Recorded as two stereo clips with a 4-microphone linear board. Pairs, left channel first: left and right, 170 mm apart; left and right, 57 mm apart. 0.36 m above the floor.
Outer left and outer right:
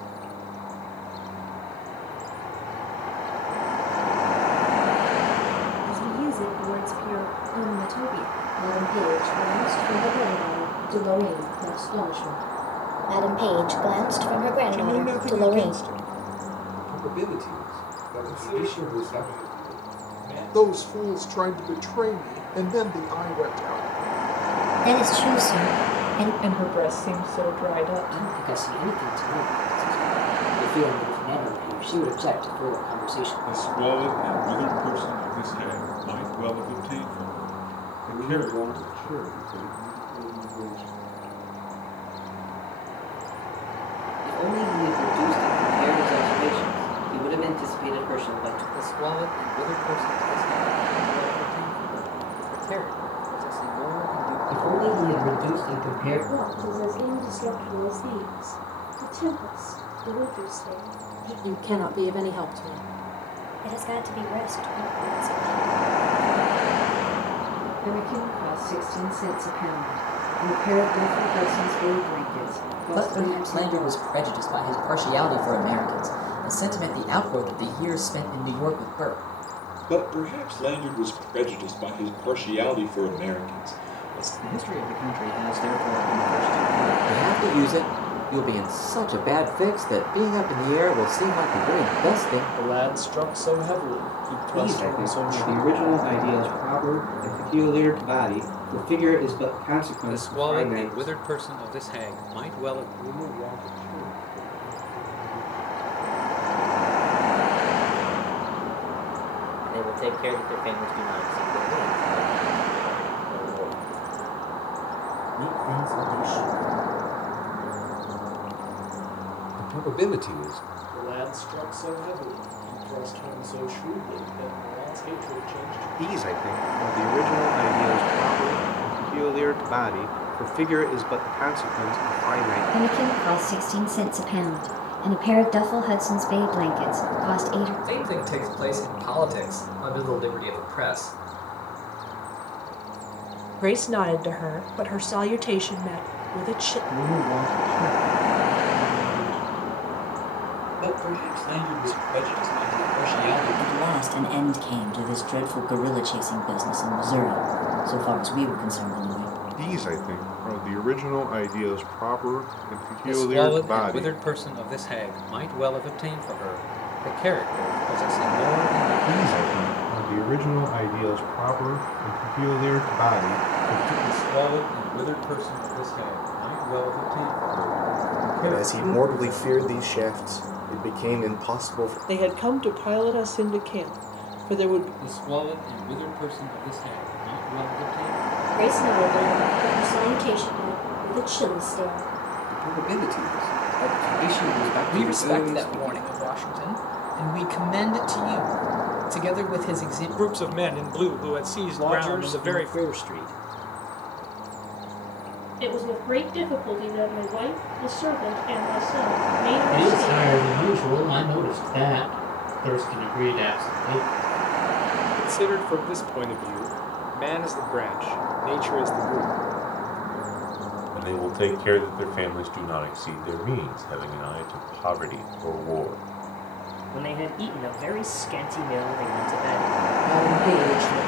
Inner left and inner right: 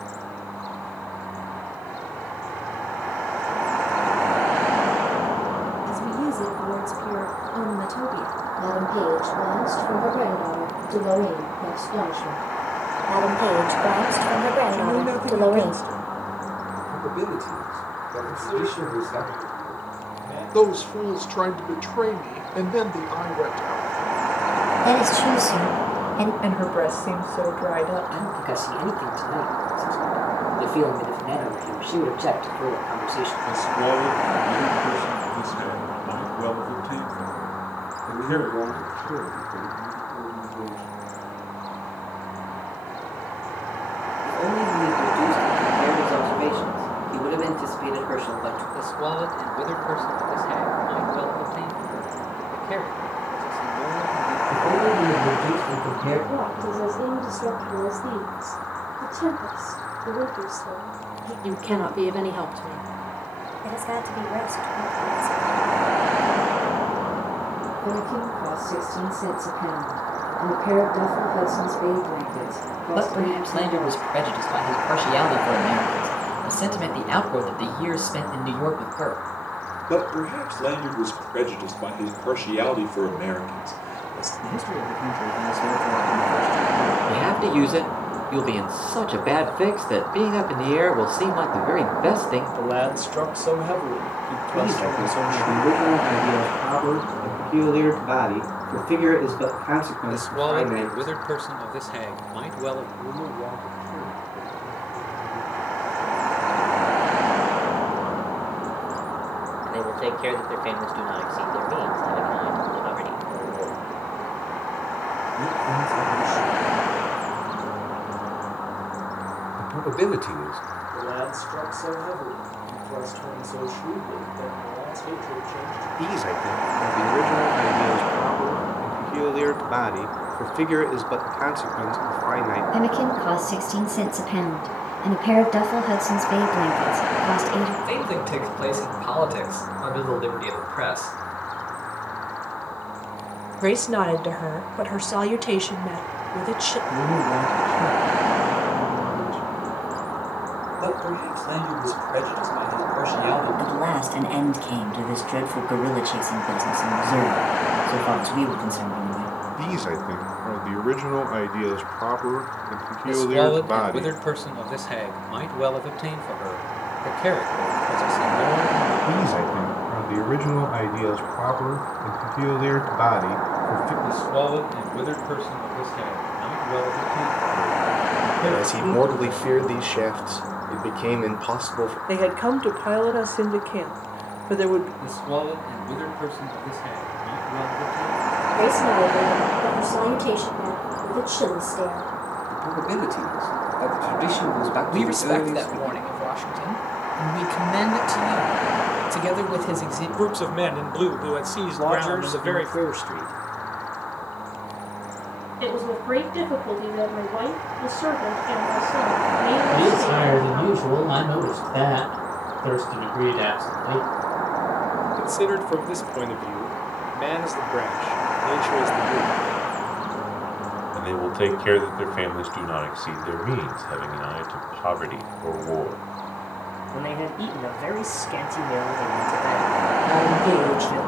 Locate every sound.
5.8 s a woman speaking: 65° left (ahead or behind), 3.5 m
8.6 s a woman speaking: 70° right (ahead or behind), 8.5 m
13.1 s a woman speaking: 45° right (ahead or behind), 1.1 m
14.7 s a woman speaking: 45° right (ahead or behind), 1.3 m
16.8 s a man speaking: 55° right (ahead or behind), 6.5 m
18.2 s a man speaking: 60° right (ahead or behind), 8.5 m
20.5 s a woman speaking: 20° left (ahead or behind), 1.4 m
24.8 s a woman speaking: 55° left (ahead or behind), 1.9 m
26.4 s a woman speaking: 40° left (ahead or behind), 1.5 m
28.1 s a man speaking: 30° right (ahead or behind), 7 m
33.5 s a man speaking: 65° left (ahead or behind), 1.9 m
38.1 s a man speaking: 35° right (ahead or behind), 5.5 m
44.2 s a man speaking: 35° right (ahead or behind), 4.5 m
48.7 s a man speaking: 20° left (ahead or behind), 0.9 m
54.5 s a man speaking: 55° right (ahead or behind), 1.9 m
56.3 s a woman speaking: 70° right (ahead or behind), 8 m
61.4 s a woman speaking: 20° right (ahead or behind), 1.3 m
63.6 s a woman speaking: 40° right (ahead or behind), 1.7 m
67.8 s a woman speaking: 70° right (ahead or behind), 5.5 m
72.9 s a man speaking: 20° left (ahead or behind), 2 m
79.9 s a man speaking: 45° left (ahead or behind), 4.5 m
84.4 s a man speaking: 55° left (ahead or behind), 4 m
87.1 s a man speaking: 20° right (ahead or behind), 1.1 m
92.6 s a man speaking: 25° right (ahead or behind), 1.8 m
94.5 s a man speaking: 35° right (ahead or behind), 7.5 m
100.1 s a man speaking: centre (ahead or behind), 0.9 m
103.0 s a man speaking: 40° right (ahead or behind), 6 m
109.7 s a man speaking: 15° right (ahead or behind), 1.3 m
115.4 s a man speaking: 70° right (ahead or behind), 7.5 m
119.6 s a man speaking: 30° left (ahead or behind), 1.3 m
120.9 s a man speaking: 55° right (ahead or behind), 4.5 m
126.0 s a man speaking: 5° left (ahead or behind), 0.9 m
132.7 s a woman speaking: centre (ahead or behind), 4 m
137.8 s a man speaking: 25° left (ahead or behind), 4.5 m
143.6 s a woman speaking: 5° left (ahead or behind), 1.2 m
146.9 s a man speaking: 5° right (ahead or behind), 3 m
150.8 s a man speaking: 55° right (ahead or behind), 3 m
153.6 s a man speaking: 30° right (ahead or behind), 2 m
159.6 s a man speaking: 5° left (ahead or behind), 0.9 m
163.1 s a man speaking: centre (ahead or behind), 1.2 m
169.1 s a man speaking: 50° left (ahead or behind), 1.7 m
174.0 s a man speaking: 20° left (ahead or behind), 1.7 m
178.4 s a man speaking: 15° right (ahead or behind), 1.3 m
182.1 s a woman speaking: 40° right (ahead or behind), 1.0 m
185.0 s a man speaking: 30° right (ahead or behind), 2.5 m
188.6 s a woman speaking: 45° right (ahead or behind), 8 m
192.5 s a man speaking: 60° left (ahead or behind), 2 m
194.9 s a man speaking: 5° right (ahead or behind), 1.6 m
200.2 s a man speaking: centre (ahead or behind), 1.0 m
201.8 s a man speaking: 60° left (ahead or behind), 1.7 m
205.6 s a woman speaking: 45° right (ahead or behind), 3 m
209.7 s a man speaking: 60° right (ahead or behind), 8.5 m
215.2 s a man speaking: 5° left (ahead or behind), 0.9 m
220.9 s a man speaking: 25° left (ahead or behind), 1.4 m
226.9 s a man speaking: 55° left (ahead or behind), 1.6 m
230.1 s a woman speaking: 50° right (ahead or behind), 5.5 m